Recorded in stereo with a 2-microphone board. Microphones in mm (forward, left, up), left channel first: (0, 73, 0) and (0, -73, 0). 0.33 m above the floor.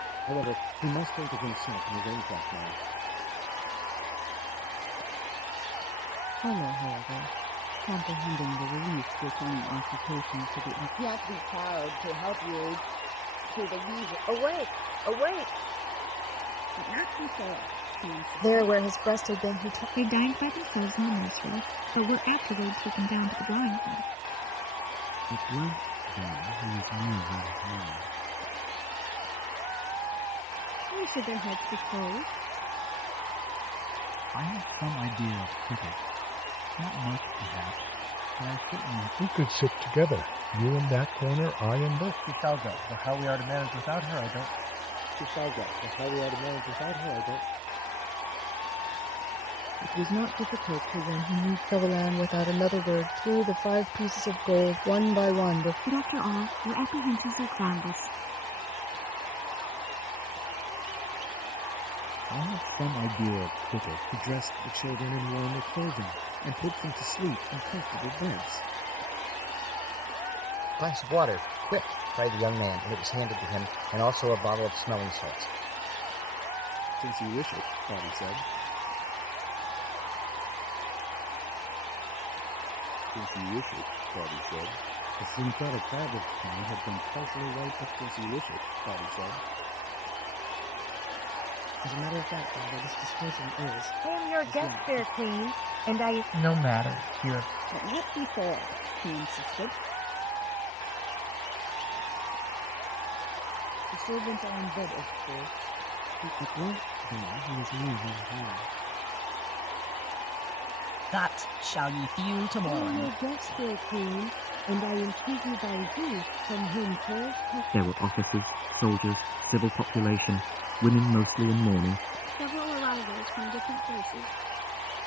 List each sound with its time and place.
0.3 s a man speaking: 70° left (ahead or behind); by 2.8 s 75° left (ahead or behind)
6.4 s a woman speaking: 40° left (ahead or behind)
11.0 s a woman speaking: 35° left (ahead or behind)
14.3 s a woman speaking: 10° right (ahead or behind)
16.8 s a woman speaking: 75° left (ahead or behind)
18.4 s a woman speaking: 25° left (ahead or behind)
20.0 s a woman speaking: 70° left (ahead or behind)
25.3 s a man speaking: 15° left (ahead or behind)
30.9 s a woman speaking: 65° left (ahead or behind)
34.3 s a man speaking: 10° right (ahead or behind)
39.2 s a man speaking: 5° left (ahead or behind)
42.2 s a man speaking: 15° right (ahead or behind)
45.2 s a man speaking: 45° left (ahead or behind)
49.8 s a woman speaking: 35° right (ahead or behind)
51.7 s a woman speaking: 25° left (ahead or behind)
55.9 s a woman speaking: 15° right (ahead or behind)
62.3 s a man speaking: 15° left (ahead or behind)
64.1 s a man speaking: 75° left (ahead or behind)
70.8 s a man speaking: 30° right (ahead or behind)
77.0 s a man speaking: 70° left (ahead or behind)
83.1 s a man speaking: 15° right (ahead or behind)
85.2 s a man speaking: 70° left (ahead or behind)
88.0 s a man speaking: 70° left (ahead or behind)
91.8 s a man speaking: 25° right (ahead or behind)
94.0 s a woman speaking: 15° right (ahead or behind)
96.3 s a man speaking: 10° left (ahead or behind)
97.7 s a woman speaking: 55° left (ahead or behind)
103.9 s a woman speaking: 85° left
106.4 s a man speaking: 50° left (ahead or behind)
111.1 s a woman speaking: 5° left (ahead or behind)
112.7 s a woman speaking: 30° left (ahead or behind)
117.7 s a man speaking: 15° left (ahead or behind)
122.4 s a woman speaking: 35° left (ahead or behind)